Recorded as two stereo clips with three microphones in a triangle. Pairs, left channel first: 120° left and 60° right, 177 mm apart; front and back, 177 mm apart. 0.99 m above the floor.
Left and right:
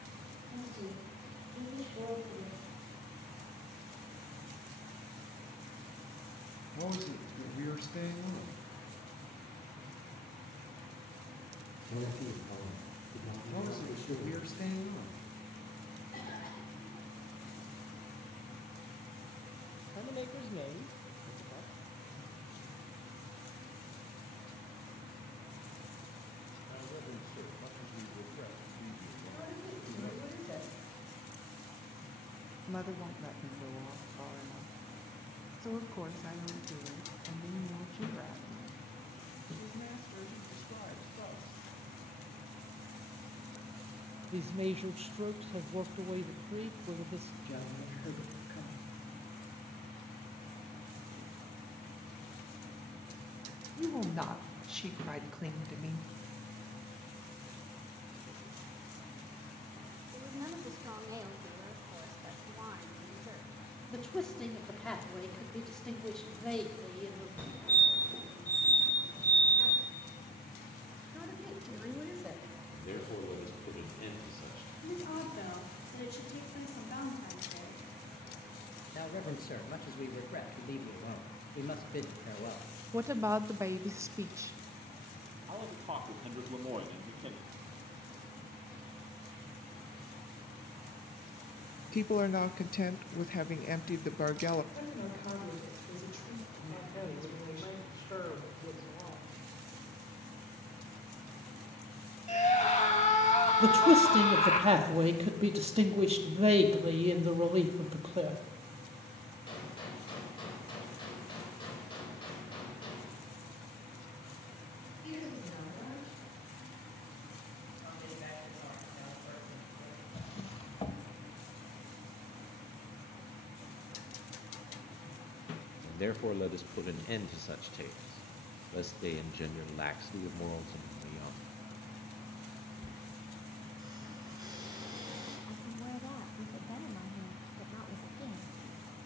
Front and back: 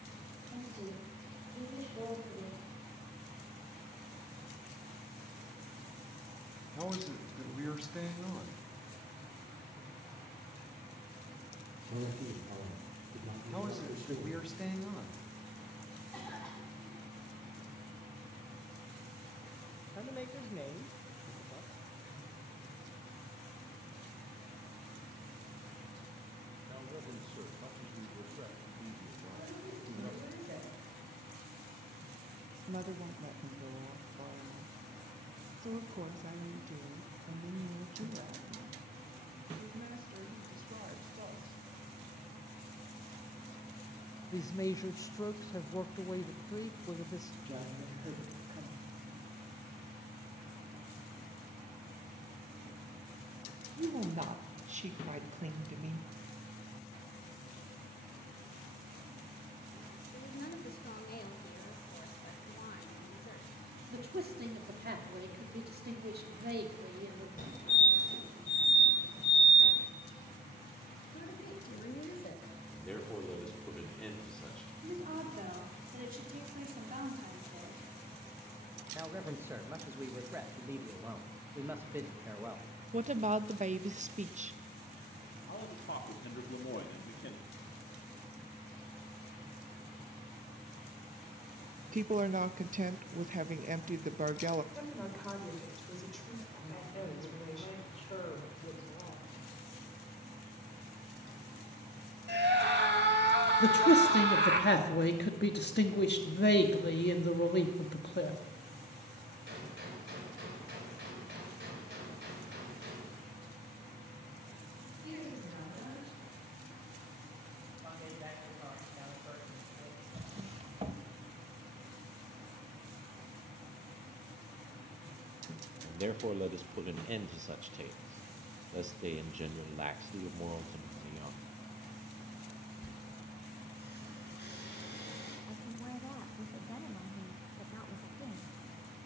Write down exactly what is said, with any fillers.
How is it that we are staying on? How is it that we are staying on? Tell the maker's name. Now, Reverend Sir, much as we regret to be here, what is it? Mother won't let me go off far enough. So of course I leave here and then move to rest. His master he describes thus. These measured strokes have worked away the creek where this gentleman could come. You will not, she cried, clinging to me. There was none of the strong ale here, of course, but wine and dessert. The twisting of the pathway could be distinguished vaguely in the Not a bit, dearie, what is it? Therefore, let us put an end to such. It is odd, though, that it should take place on Valentine's Day. Now, Reverend Sir, much as we regret to leave you alone, we must bid you farewell. What about the baby's speech? I'll have a talk with Hendrik Lemoyne and we can... People are now content with having emptied the Bargello. Stefan Arkadyevich was a true fan of his relationship. Sure, what's wrong? The twisting of the pathway could be distinguished vaguely in the relief of the cliff. Therefore, let us put an end to such tales, lest they engender laxity of morals among the young. I can wear that with a venom on him, but not with a pin.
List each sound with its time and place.
0.5 s a woman speaking: 105° right, 3.5 m
6.8 s a man speaking: 95° left, 1.4 m
11.9 s a man speaking: 145° left, 2 m
13.5 s a man speaking: 90° left, 1.6 m
16.1 s a cough: 85° left, 9 m
19.9 s a man speaking: 75° left, 0.8 m
26.7 s a man speaking: 130° left, 1.3 m
29.3 s a woman speaking: 155° right, 5 m
32.7 s a woman speaking: 150° right, 1.0 m
39.6 s a woman speaking: 150° left, 1.4 m
44.3 s a man speaking: 55° right, 0.5 m
47.5 s a man speaking: 125° left, 2 m
53.8 s a woman speaking: 145° right, 1.2 m
60.1 s a woman speaking: 10° left, 1.4 m
63.9 s a man speaking: 155° right, 2 m
67.4 s a fire alarm: 40° left, 6 m
71.1 s a woman speaking: 25° left, 1.9 m
72.7 s a man speaking: 85° left, 2.5 m
74.8 s a woman speaking: 145° left, 3 m
78.9 s a man speaking: 105° left, 1.3 m
82.9 s a woman speaking: 130° right, 0.6 m
85.5 s a man speaking: 5° right, 1.5 m
91.9 s a woman speaking: 145° left, 0.5 m
94.7 s a woman speaking: 90° left, 3 m
96.7 s a man speaking: 50° left, 2.5 m
102.3 s a scream: 170° left, 1.8 m
103.6 s a man speaking: 5° right, 1.6 m
109.5 s a gunshot: straight behind, 3.5 m
115.0 s a woman speaking: 165° left, 8 m
117.8 s a man speaking: 110° left, 5.5 m
120.1 s a drawer: 155° left, 0.9 m
125.8 s a man speaking: 135° left, 0.7 m
132.8 s a squeak: 10° left, 3.5 m
135.5 s a woman speaking: 65° left, 1.0 m